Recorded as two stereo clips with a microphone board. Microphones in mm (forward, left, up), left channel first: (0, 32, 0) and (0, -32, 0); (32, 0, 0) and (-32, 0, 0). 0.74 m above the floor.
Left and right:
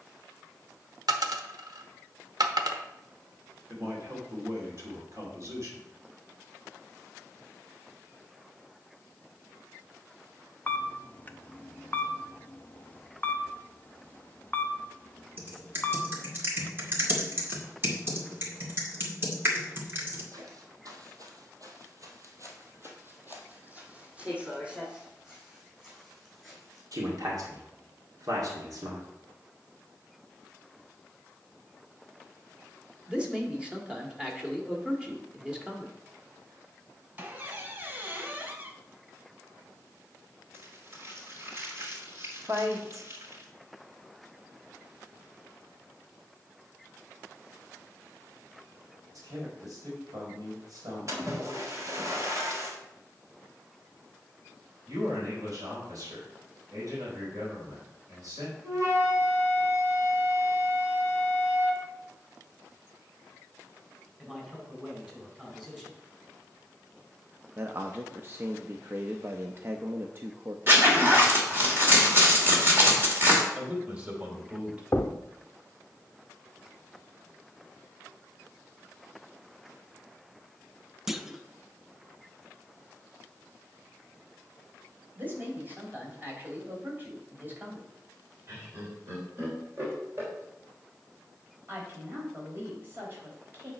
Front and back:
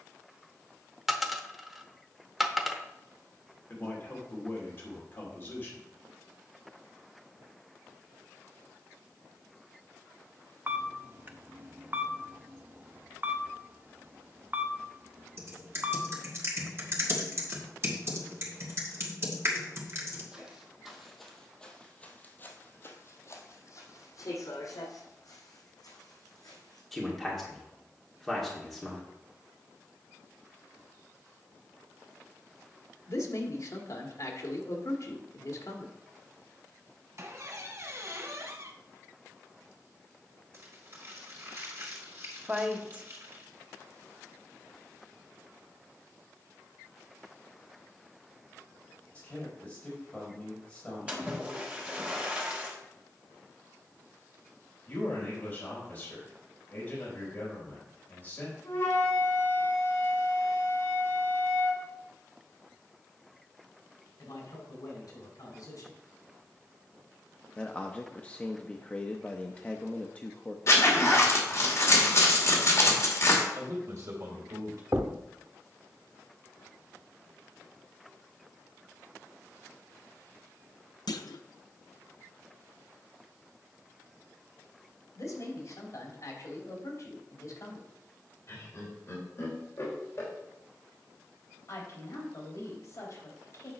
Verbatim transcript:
It might help the way to a composition. Take slower, Chef. She went past me, flashing a smile. This may be sometimes actually a virtue in his company. Fight. It's characteristic from the stone. You are an English officer, agent of your government, and sent. That object which seemed to be created by the entanglement of two corpses. A witness upon the boat. This may be sometimes actually a virtue in his company. I cannot believe such was the case.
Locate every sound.
1.1 s a dropped coin: 95° right, 0.9 m
3.7 s a man speaking: 55° right, 2.5 m
10.7 s a camera shutter: 140° left, 0.7 m
15.4 s typing on a keyboard: 140° right, 2 m
20.3 s footsteps: 105° right, 1.8 m; by 26.8 s straight ahead, 3.5 m
26.9 s a man speaking: 90° right, 2.5 m
33.1 s a man speaking: 15° right, 1.8 m
37.2 s a squeak: 145° right, 1.2 m
40.5 s crumpling: 135° right, 3 m
42.5 s a woman speaking: 120° right, 1.5 m
49.1 s a man speaking: 65° right, 3.5 m
51.1 s a splash: 115° right, 1.8 m
54.9 s a man speaking: 55° right, 4 m
58.6 s a flute: 50° right, 4 m
64.2 s a man speaking: 10° right, 4.5 m
67.6 s a man speaking: 60° right, 0.6 m
70.7 s a zipper: 40° right, 2.5 m
73.5 s a man speaking: 160° right, 2.5 m
74.9 s a thud: 140° left, 0.8 m
81.1 s a clunk: 5° right, 0.5 m
85.1 s a man speaking: 30° right, 3 m
88.5 s laughter: 45° right, 3 m
91.7 s a woman speaking: 35° right, 3.5 m